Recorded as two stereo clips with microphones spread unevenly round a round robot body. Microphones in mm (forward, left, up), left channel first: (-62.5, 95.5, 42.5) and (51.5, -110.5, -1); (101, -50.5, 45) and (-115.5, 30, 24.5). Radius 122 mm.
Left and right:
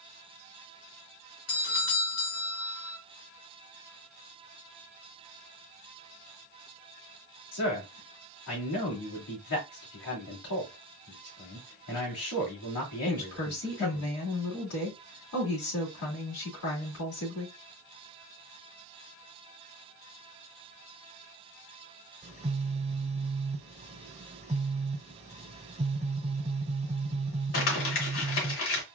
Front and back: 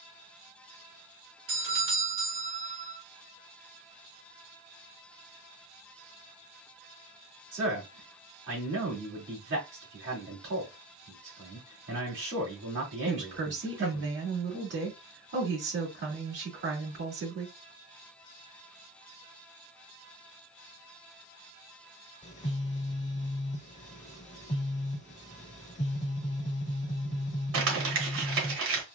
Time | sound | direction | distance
1.5 | a doorbell | 120° left | 2.5 m
7.5 | a man speaking | 135° left | 2.5 m
13.1 | a woman speaking | 125° left | 2.5 m
22.2 | a phone buzzing | 65° right | 1.5 m
27.5 | crumpling | 155° left | 2 m